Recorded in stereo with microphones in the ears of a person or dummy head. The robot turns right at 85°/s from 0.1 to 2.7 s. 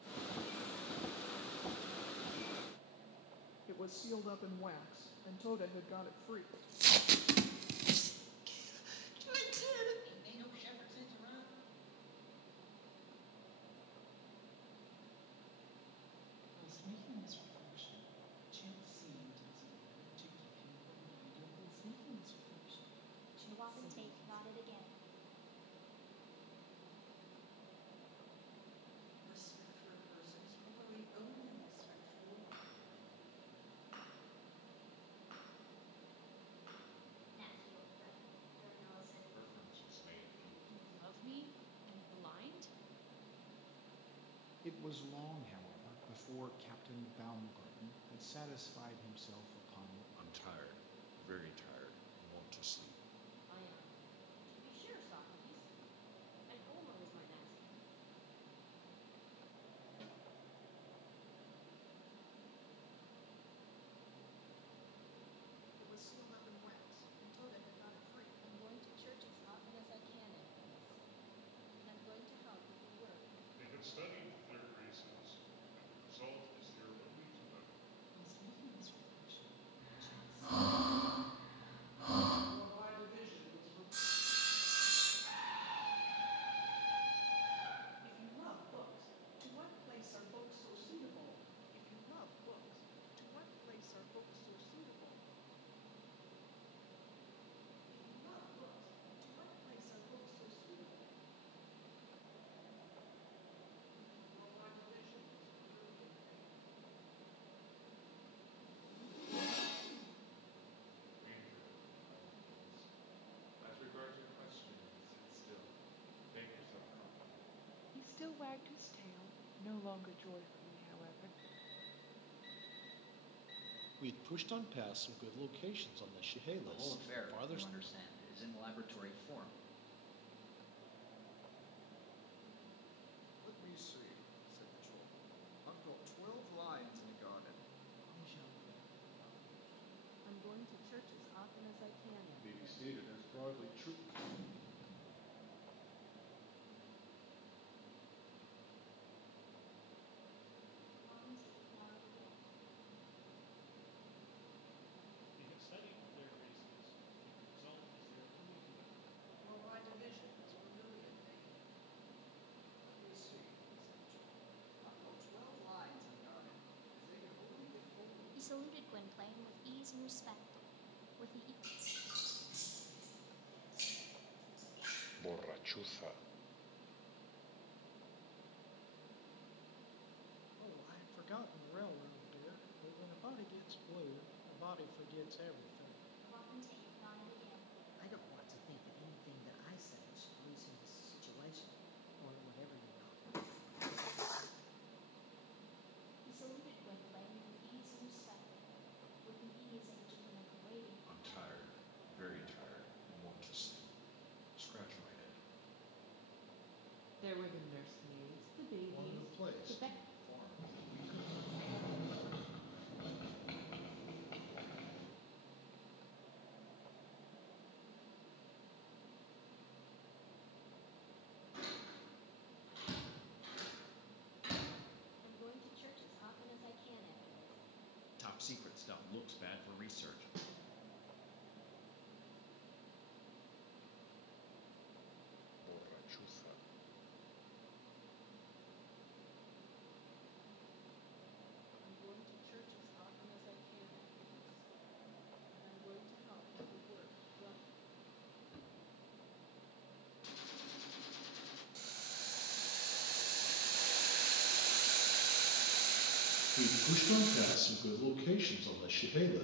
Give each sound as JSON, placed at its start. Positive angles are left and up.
{"t": 3.7, "sound": "a woman speaking", "side_deg": 35, "distance_m": 0.6}
{"t": 6.5, "sound": "tape being pulled", "side_deg": -50, "distance_m": 0.8}
{"t": 8.5, "sound": "a sneeze", "side_deg": -80, "distance_m": 1.4}
{"t": 10.0, "sound": "a man speaking", "side_deg": 50, "distance_m": 4.5}
{"t": 16.6, "sound": "a woman speaking", "side_deg": -40, "distance_m": 3.5}
{"t": 21.6, "sound": "a woman speaking", "side_deg": 5, "distance_m": 1.7}
{"t": 23.5, "sound": "a woman speaking", "side_deg": -35, "distance_m": 1.1}
{"t": 29.3, "sound": "a woman speaking", "side_deg": -80, "distance_m": 5.0}
{"t": 32.5, "sound": "a chime", "side_deg": -40, "distance_m": 6.5}
{"t": 37.3, "sound": "a woman speaking", "side_deg": -5, "distance_m": 6.5}
{"t": 39.3, "sound": "a man speaking", "side_deg": 60, "distance_m": 2.5}
{"t": 40.7, "sound": "a woman speaking", "side_deg": -75, "distance_m": 1.0}
{"t": 44.6, "sound": "a man speaking", "side_deg": 0, "distance_m": 0.7}
{"t": 50.2, "sound": "a man speaking", "side_deg": -80, "distance_m": 0.9}
{"t": 53.5, "sound": "a man speaking", "side_deg": -40, "distance_m": 1.8}
{"t": 60.0, "sound": "a snare drum", "side_deg": -30, "distance_m": 4.0}
{"t": 65.8, "sound": "a woman speaking", "side_deg": 70, "distance_m": 1.9}
{"t": 68.4, "sound": "a woman speaking", "side_deg": -20, "distance_m": 1.6}
{"t": 73.6, "sound": "a man speaking", "side_deg": -60, "distance_m": 4.5}
{"t": 78.1, "sound": "a woman speaking", "side_deg": 65, "distance_m": 5.0}
{"t": 79.8, "sound": "breathing", "side_deg": -45, "distance_m": 5.5}
{"t": 82.5, "sound": "a woman speaking", "side_deg": -55, "distance_m": 5.0}
{"t": 83.9, "sound": "sawing", "side_deg": -60, "distance_m": 2.5}
{"t": 85.2, "sound": "a scream", "side_deg": -10, "distance_m": 4.0}
{"t": 88.0, "sound": "a woman speaking", "side_deg": -40, "distance_m": 3.0}
{"t": 91.7, "sound": "a woman speaking", "side_deg": 55, "distance_m": 0.9}
{"t": 97.9, "sound": "a woman speaking", "side_deg": -85, "distance_m": 3.0}
{"t": 104.3, "sound": "a woman speaking", "side_deg": -65, "distance_m": 6.5}
{"t": 108.6, "sound": "a zipper", "side_deg": 50, "distance_m": 1.9}
{"t": 111.2, "sound": "a man speaking", "side_deg": -35, "distance_m": 3.0}
{"t": 117.9, "sound": "a woman speaking", "side_deg": 10, "distance_m": 0.5}
{"t": 121.4, "sound": "an alarm clock", "side_deg": 0, "distance_m": 4.5}
{"t": 124.0, "sound": "a man speaking", "side_deg": -35, "distance_m": 0.7}
{"t": 126.7, "sound": "a man speaking", "side_deg": 10, "distance_m": 1.5}
{"t": 133.4, "sound": "a man speaking", "side_deg": 65, "distance_m": 1.1}
{"t": 138.1, "sound": "a man speaking", "side_deg": -25, "distance_m": 3.5}
{"t": 140.2, "sound": "a woman speaking", "side_deg": -65, "distance_m": 0.5}
{"t": 142.3, "sound": "a man speaking", "side_deg": 5, "distance_m": 1.2}
{"t": 144.0, "sound": "a gunshot", "side_deg": 15, "distance_m": 1.3}
{"t": 151.0, "sound": "a woman speaking", "side_deg": 40, "distance_m": 3.0}
{"t": 155.4, "sound": "a man speaking", "side_deg": 50, "distance_m": 1.0}
{"t": 159.4, "sound": "a woman speaking", "side_deg": -55, "distance_m": 3.0}
{"t": 162.8, "sound": "a man speaking", "side_deg": -80, "distance_m": 5.0}
{"t": 168.3, "sound": "a woman speaking", "side_deg": -65, "distance_m": 0.8}
{"t": 171.6, "sound": "dripping", "side_deg": -15, "distance_m": 6.0}
{"t": 175.2, "sound": "a man speaking", "side_deg": 5, "distance_m": 0.8}
{"t": 180.6, "sound": "a man speaking", "side_deg": 75, "distance_m": 0.8}
{"t": 186.2, "sound": "a woman speaking", "side_deg": -90, "distance_m": 4.5}
{"t": 188.0, "sound": "a man speaking", "side_deg": 70, "distance_m": 0.5}
{"t": 193.2, "sound": "crushing", "side_deg": 15, "distance_m": 0.5}
{"t": 196.2, "sound": "a woman speaking", "side_deg": 5, "distance_m": 1.7}
{"t": 201.1, "sound": "a man speaking", "side_deg": 5, "distance_m": 3.0}
{"t": 207.2, "sound": "a woman speaking", "side_deg": -75, "distance_m": 0.9}
{"t": 208.9, "sound": "a man speaking", "side_deg": 65, "distance_m": 1.6}
{"t": 210.6, "sound": "a sliding door", "side_deg": 20, "distance_m": 3.0}
{"t": 221.5, "sound": "a door slam", "side_deg": -35, "distance_m": 7.0}
{"t": 225.2, "sound": "a woman speaking", "side_deg": 35, "distance_m": 1.1}
{"t": 228.2, "sound": "a man speaking", "side_deg": 55, "distance_m": 0.9}
{"t": 230.3, "sound": "a snare drum", "side_deg": -80, "distance_m": 2.0}
{"t": 235.6, "sound": "a man speaking", "side_deg": 70, "distance_m": 0.8}
{"t": 241.8, "sound": "a woman speaking", "side_deg": -15, "distance_m": 2.0}
{"t": 246.6, "sound": "a drawer", "side_deg": 15, "distance_m": 3.0}
{"t": 250.2, "sound": "a gunshot", "side_deg": 70, "distance_m": 1.1}
{"t": 251.8, "sound": "boiling", "side_deg": -50, "distance_m": 0.6}
{"t": 256.6, "sound": "a man speaking", "side_deg": 65, "distance_m": 1.9}